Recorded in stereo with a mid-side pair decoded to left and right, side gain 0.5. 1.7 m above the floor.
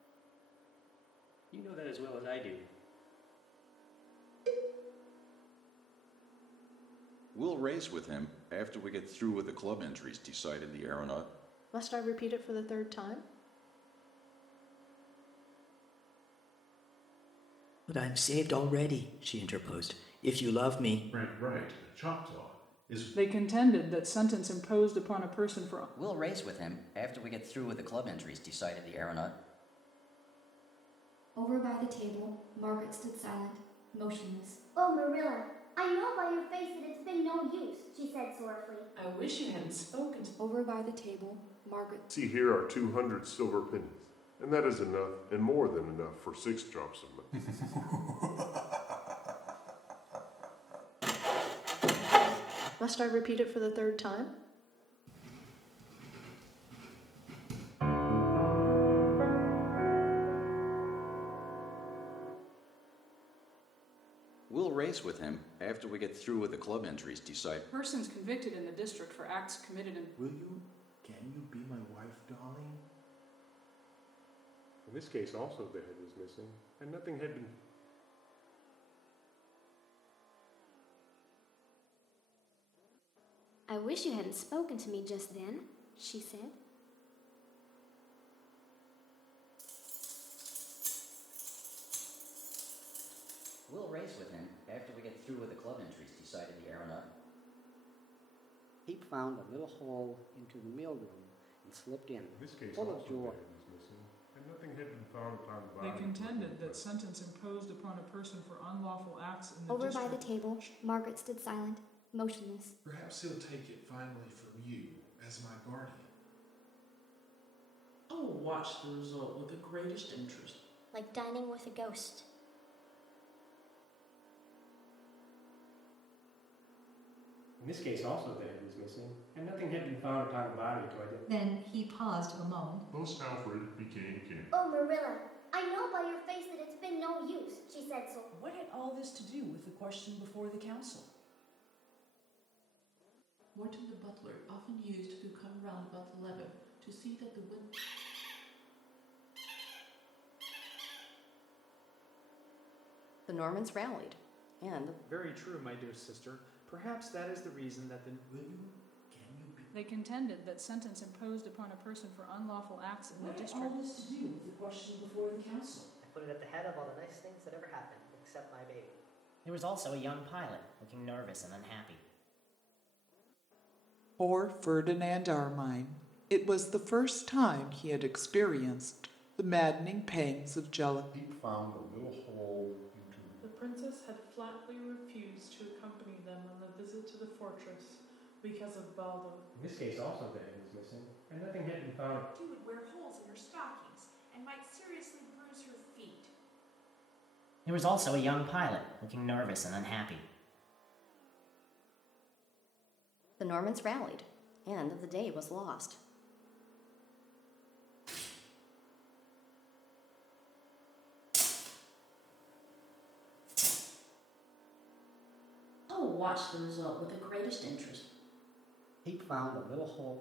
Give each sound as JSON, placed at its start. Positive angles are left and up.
{"t": 1.5, "sound": "a man speaking", "azimuth_deg": 60, "distance_m": 0.5}
{"t": 4.5, "sound": "a cowbell", "azimuth_deg": -45, "distance_m": 1.5}
{"t": 7.3, "sound": "a man speaking", "azimuth_deg": -50, "distance_m": 0.6}
{"t": 11.7, "sound": "a woman speaking", "azimuth_deg": 45, "distance_m": 0.6}
{"t": 17.9, "sound": "a man speaking", "azimuth_deg": 25, "distance_m": 0.6}
{"t": 21.1, "sound": "a man speaking", "azimuth_deg": -55, "distance_m": 2.0}
{"t": 23.1, "sound": "a woman speaking", "azimuth_deg": 0, "distance_m": 0.5}
{"t": 26.0, "sound": "a man speaking", "azimuth_deg": 20, "distance_m": 0.8}
{"t": 31.4, "sound": "a woman speaking", "azimuth_deg": -65, "distance_m": 3.0}
{"t": 34.8, "sound": "a woman speaking", "azimuth_deg": -65, "distance_m": 1.1}
{"t": 39.0, "sound": "a woman speaking", "azimuth_deg": -70, "distance_m": 2.5}
{"t": 40.4, "sound": "a woman speaking", "azimuth_deg": -65, "distance_m": 1.0}
{"t": 42.1, "sound": "a man speaking", "azimuth_deg": 55, "distance_m": 0.7}
{"t": 47.3, "sound": "laughter", "azimuth_deg": -45, "distance_m": 1.2}
{"t": 51.0, "sound": "sawing", "azimuth_deg": -10, "distance_m": 0.6}
{"t": 52.8, "sound": "a woman speaking", "azimuth_deg": -25, "distance_m": 0.7}
{"t": 55.1, "sound": "writing", "azimuth_deg": -65, "distance_m": 2.5}
{"t": 57.8, "sound": "a piano", "azimuth_deg": -65, "distance_m": 1.7}
{"t": 64.5, "sound": "a man speaking", "azimuth_deg": 45, "distance_m": 0.5}
{"t": 67.7, "sound": "a woman speaking", "azimuth_deg": -65, "distance_m": 0.9}
{"t": 70.2, "sound": "a man speaking", "azimuth_deg": -50, "distance_m": 0.7}
{"t": 74.9, "sound": "a man speaking", "azimuth_deg": -15, "distance_m": 0.6}
{"t": 83.7, "sound": "a woman speaking", "azimuth_deg": 45, "distance_m": 0.6}
{"t": 89.6, "sound": "keys jangling", "azimuth_deg": -65, "distance_m": 2.5}
{"t": 93.7, "sound": "a man speaking", "azimuth_deg": -55, "distance_m": 1.2}
{"t": 98.9, "sound": "a man speaking", "azimuth_deg": -35, "distance_m": 0.6}
{"t": 102.3, "sound": "a man speaking", "azimuth_deg": 60, "distance_m": 1.1}
{"t": 105.8, "sound": "a woman speaking", "azimuth_deg": -45, "distance_m": 1.5}
{"t": 109.7, "sound": "a woman speaking", "azimuth_deg": 40, "distance_m": 0.6}
{"t": 112.8, "sound": "a man speaking", "azimuth_deg": -65, "distance_m": 3.0}
{"t": 118.1, "sound": "a woman speaking", "azimuth_deg": -65, "distance_m": 3.0}
{"t": 120.9, "sound": "a woman speaking", "azimuth_deg": -25, "distance_m": 0.8}
{"t": 127.6, "sound": "a man speaking", "azimuth_deg": -65, "distance_m": 3.5}
{"t": 131.3, "sound": "a woman speaking", "azimuth_deg": -55, "distance_m": 1.7}
{"t": 132.9, "sound": "a man speaking", "azimuth_deg": -50, "distance_m": 1.5}
{"t": 134.5, "sound": "a woman speaking", "azimuth_deg": -70, "distance_m": 2.0}
{"t": 138.3, "sound": "a woman speaking", "azimuth_deg": -60, "distance_m": 1.7}
{"t": 143.6, "sound": "a woman speaking", "azimuth_deg": -60, "distance_m": 2.5}
{"t": 147.7, "sound": "a squeak", "azimuth_deg": -65, "distance_m": 1.9}
{"t": 153.3, "sound": "a woman speaking", "azimuth_deg": 50, "distance_m": 0.5}
{"t": 155.1, "sound": "a man speaking", "azimuth_deg": -40, "distance_m": 0.7}
{"t": 158.3, "sound": "a man speaking", "azimuth_deg": -70, "distance_m": 3.5}
{"t": 159.7, "sound": "a woman speaking", "azimuth_deg": -70, "distance_m": 0.6}
{"t": 163.1, "sound": "a woman speaking", "azimuth_deg": -65, "distance_m": 2.5}
{"t": 166.0, "sound": "a man speaking", "azimuth_deg": -70, "distance_m": 1.5}
{"t": 169.4, "sound": "a man speaking", "azimuth_deg": -50, "distance_m": 1.1}
{"t": 174.2, "sound": "a woman speaking", "azimuth_deg": -5, "distance_m": 0.5}
{"t": 181.1, "sound": "a man speaking", "azimuth_deg": -65, "distance_m": 1.7}
{"t": 183.4, "sound": "a woman speaking", "azimuth_deg": -55, "distance_m": 1.4}
{"t": 189.6, "sound": "a man speaking", "azimuth_deg": -55, "distance_m": 2.0}
{"t": 192.3, "sound": "a woman speaking", "azimuth_deg": -65, "distance_m": 3.0}
{"t": 197.7, "sound": "a man speaking", "azimuth_deg": -45, "distance_m": 1.2}
{"t": 203.4, "sound": "a woman speaking", "azimuth_deg": 50, "distance_m": 0.5}
{"t": 208.1, "sound": "tearing paper", "azimuth_deg": -65, "distance_m": 2.0}
{"t": 211.3, "sound": "crumpling", "azimuth_deg": -60, "distance_m": 1.8}
{"t": 215.9, "sound": "a woman speaking", "azimuth_deg": -65, "distance_m": 3.0}
{"t": 219.1, "sound": "a man speaking", "azimuth_deg": -60, "distance_m": 1.5}